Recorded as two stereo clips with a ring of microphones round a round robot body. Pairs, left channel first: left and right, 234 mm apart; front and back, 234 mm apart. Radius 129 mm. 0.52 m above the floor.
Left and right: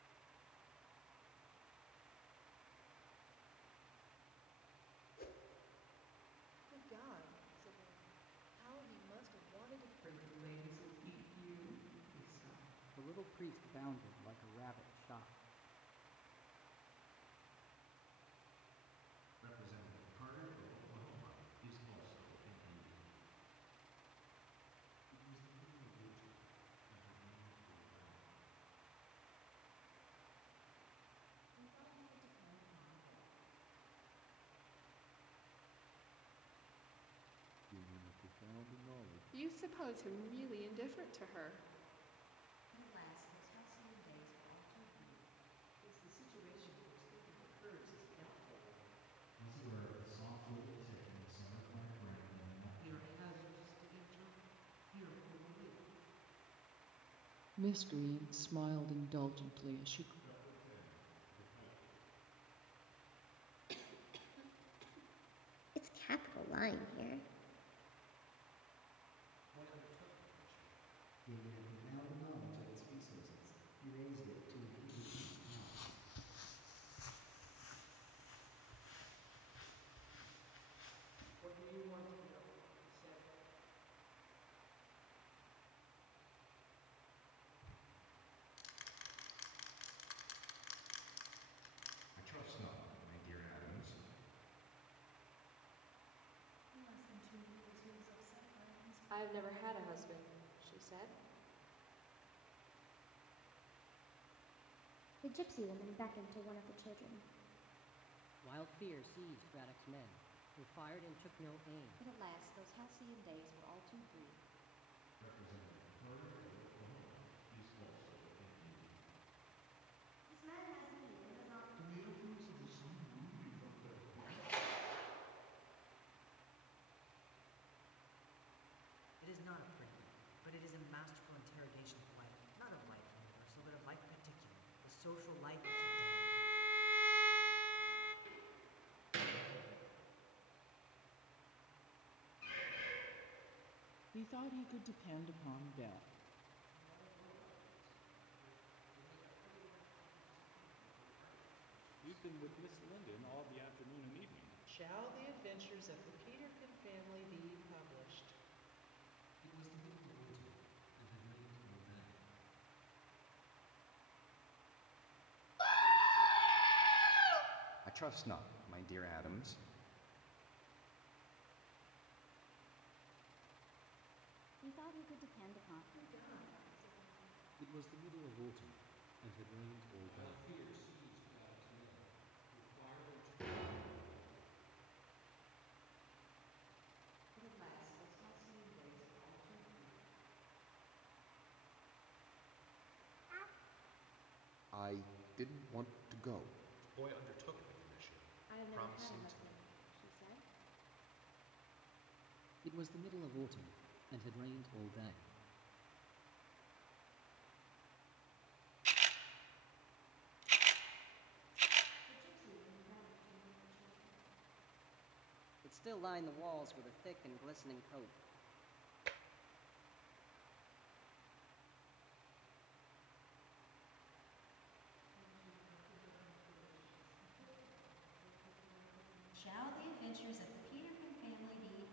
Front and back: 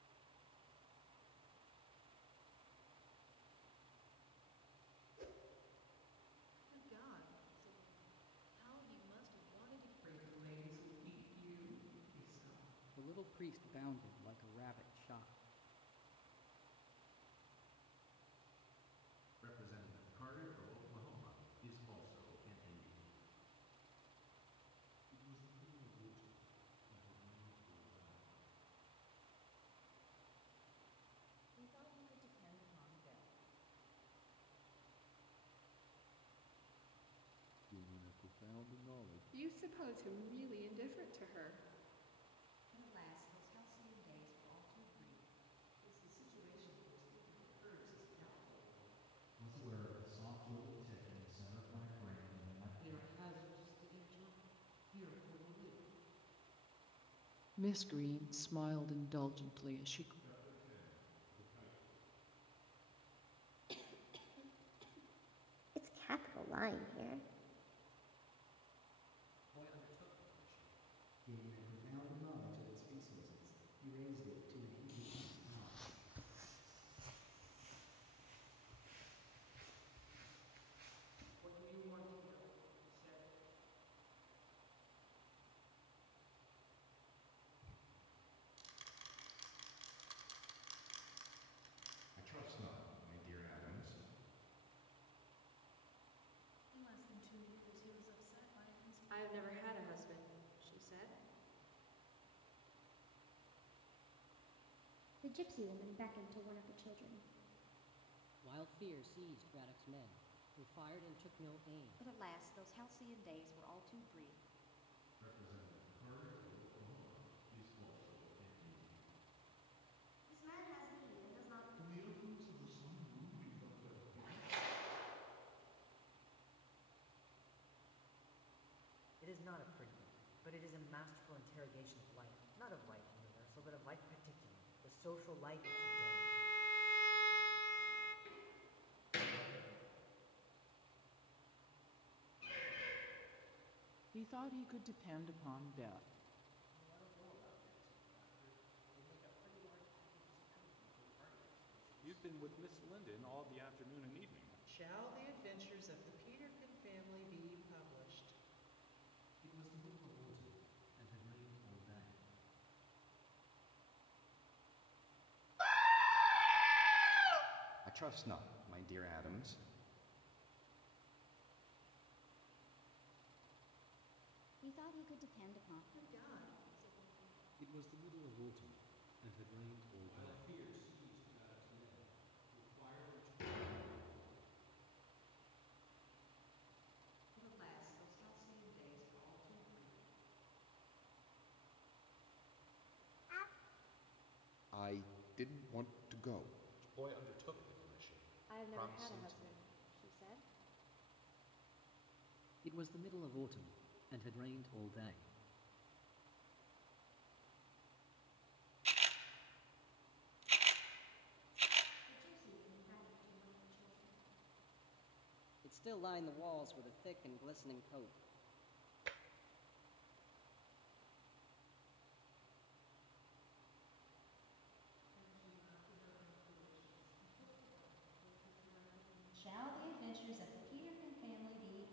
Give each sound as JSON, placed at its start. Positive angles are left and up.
{"t": 5.2, "sound": "a whoosh", "azimuth_deg": 130, "distance_m": 1.5}
{"t": 6.7, "sound": "a woman speaking", "azimuth_deg": -165, "distance_m": 2.0}
{"t": 10.0, "sound": "a woman speaking", "azimuth_deg": -170, "distance_m": 7.0}
{"t": 13.0, "sound": "a man speaking", "azimuth_deg": 15, "distance_m": 0.9}
{"t": 19.4, "sound": "a man speaking", "azimuth_deg": -80, "distance_m": 5.5}
{"t": 25.1, "sound": "a man speaking", "azimuth_deg": 115, "distance_m": 6.5}
{"t": 31.6, "sound": "a woman speaking", "azimuth_deg": -90, "distance_m": 3.0}
{"t": 37.7, "sound": "a man speaking", "azimuth_deg": -35, "distance_m": 0.8}
{"t": 39.3, "sound": "a woman speaking", "azimuth_deg": 180, "distance_m": 1.5}
{"t": 42.7, "sound": "a woman speaking", "azimuth_deg": 125, "distance_m": 3.0}
{"t": 45.8, "sound": "a man speaking", "azimuth_deg": -175, "distance_m": 9.0}
{"t": 49.4, "sound": "a man speaking", "azimuth_deg": 105, "distance_m": 4.0}
{"t": 52.8, "sound": "a man speaking", "azimuth_deg": -110, "distance_m": 5.0}
{"t": 57.6, "sound": "a woman speaking", "azimuth_deg": -90, "distance_m": 0.7}
{"t": 60.2, "sound": "a man speaking", "azimuth_deg": 120, "distance_m": 5.0}
{"t": 63.7, "sound": "a cough", "azimuth_deg": -115, "distance_m": 2.0}
{"t": 65.8, "sound": "a woman speaking", "azimuth_deg": 105, "distance_m": 0.8}
{"t": 69.5, "sound": "a man speaking", "azimuth_deg": -45, "distance_m": 3.0}
{"t": 71.3, "sound": "a man speaking", "azimuth_deg": 130, "distance_m": 6.0}
{"t": 74.9, "sound": "footsteps", "azimuth_deg": 50, "distance_m": 0.7}
{"t": 81.4, "sound": "a woman speaking", "azimuth_deg": -160, "distance_m": 7.0}
{"t": 87.6, "sound": "ticking", "azimuth_deg": 115, "distance_m": 1.5}
{"t": 92.2, "sound": "a man speaking", "azimuth_deg": 120, "distance_m": 5.0}
{"t": 96.7, "sound": "a woman speaking", "azimuth_deg": -25, "distance_m": 3.5}
{"t": 99.1, "sound": "a woman speaking", "azimuth_deg": -160, "distance_m": 2.0}
{"t": 105.2, "sound": "a woman speaking", "azimuth_deg": 160, "distance_m": 1.0}
{"t": 108.4, "sound": "a man speaking", "azimuth_deg": 165, "distance_m": 0.6}
{"t": 112.0, "sound": "a woman speaking", "azimuth_deg": -85, "distance_m": 1.2}
{"t": 115.2, "sound": "a man speaking", "azimuth_deg": 140, "distance_m": 6.5}
{"t": 120.3, "sound": "a woman speaking", "azimuth_deg": -5, "distance_m": 5.5}
{"t": 121.8, "sound": "a man speaking", "azimuth_deg": -135, "distance_m": 9.5}
{"t": 124.2, "sound": "a splash", "azimuth_deg": 175, "distance_m": 9.0}
{"t": 129.2, "sound": "a man speaking", "azimuth_deg": 80, "distance_m": 1.6}
{"t": 135.6, "sound": "a violin", "azimuth_deg": -165, "distance_m": 1.3}
{"t": 138.2, "sound": "a door slam", "azimuth_deg": -50, "distance_m": 6.0}
{"t": 142.4, "sound": "a bird", "azimuth_deg": 70, "distance_m": 9.0}
{"t": 144.1, "sound": "a woman speaking", "azimuth_deg": 95, "distance_m": 0.7}
{"t": 146.7, "sound": "a man speaking", "azimuth_deg": -75, "distance_m": 3.5}
{"t": 152.0, "sound": "a man speaking", "azimuth_deg": 95, "distance_m": 1.1}
{"t": 154.7, "sound": "a woman speaking", "azimuth_deg": -140, "distance_m": 2.5}
{"t": 159.4, "sound": "a man speaking", "azimuth_deg": 100, "distance_m": 4.0}
{"t": 165.6, "sound": "a scream", "azimuth_deg": 105, "distance_m": 1.3}
{"t": 167.8, "sound": "a man speaking", "azimuth_deg": 140, "distance_m": 1.1}
{"t": 174.6, "sound": "a woman speaking", "azimuth_deg": 15, "distance_m": 0.8}
{"t": 175.9, "sound": "a woman speaking", "azimuth_deg": 45, "distance_m": 2.5}
{"t": 177.6, "sound": "a man speaking", "azimuth_deg": -150, "distance_m": 1.1}
{"t": 180.0, "sound": "a man speaking", "azimuth_deg": 135, "distance_m": 8.0}
{"t": 183.4, "sound": "dishes clattering", "azimuth_deg": 5, "distance_m": 7.5}
{"t": 187.3, "sound": "a woman speaking", "azimuth_deg": -10, "distance_m": 6.0}
{"t": 193.3, "sound": "a child speaking", "azimuth_deg": -5, "distance_m": 0.7}
{"t": 194.7, "sound": "a man speaking", "azimuth_deg": -25, "distance_m": 0.8}
{"t": 196.9, "sound": "a man speaking", "azimuth_deg": -110, "distance_m": 2.5}
{"t": 198.5, "sound": "a woman speaking", "azimuth_deg": 90, "distance_m": 0.9}
{"t": 202.6, "sound": "a man speaking", "azimuth_deg": -70, "distance_m": 0.7}
{"t": 208.8, "sound": "a camera shutter", "azimuth_deg": -130, "distance_m": 0.8}
{"t": 212.1, "sound": "a woman speaking", "azimuth_deg": -20, "distance_m": 7.0}
{"t": 215.6, "sound": "a man speaking", "azimuth_deg": -5, "distance_m": 0.7}
{"t": 219.1, "sound": "tapping", "azimuth_deg": -140, "distance_m": 0.6}
{"t": 225.2, "sound": "a woman speaking", "azimuth_deg": -30, "distance_m": 6.5}
{"t": 229.3, "sound": "a woman speaking", "azimuth_deg": 105, "distance_m": 3.5}